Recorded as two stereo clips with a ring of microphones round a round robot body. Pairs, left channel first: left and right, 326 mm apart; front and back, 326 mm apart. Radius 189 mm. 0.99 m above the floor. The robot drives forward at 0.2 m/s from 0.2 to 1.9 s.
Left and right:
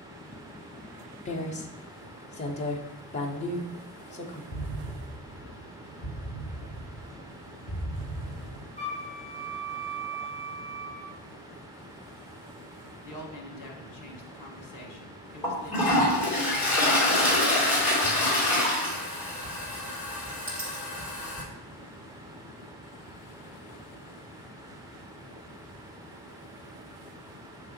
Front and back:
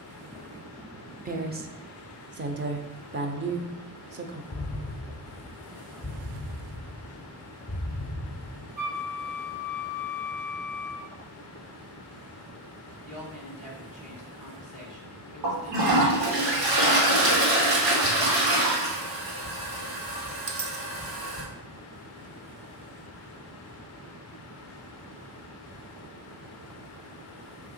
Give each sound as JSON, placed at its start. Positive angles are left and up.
{"t": 1.2, "sound": "a woman speaking", "azimuth_deg": 140, "distance_m": 0.9}
{"t": 4.5, "sound": "an explosion", "azimuth_deg": 70, "distance_m": 0.6}
{"t": 8.8, "sound": "a flute", "azimuth_deg": -175, "distance_m": 3.0}
{"t": 13.0, "sound": "a woman speaking", "azimuth_deg": 115, "distance_m": 1.5}
{"t": 15.4, "sound": "a toilet flushing", "azimuth_deg": 160, "distance_m": 2.5}
{"t": 20.5, "sound": "a dropped coin", "azimuth_deg": -145, "distance_m": 0.5}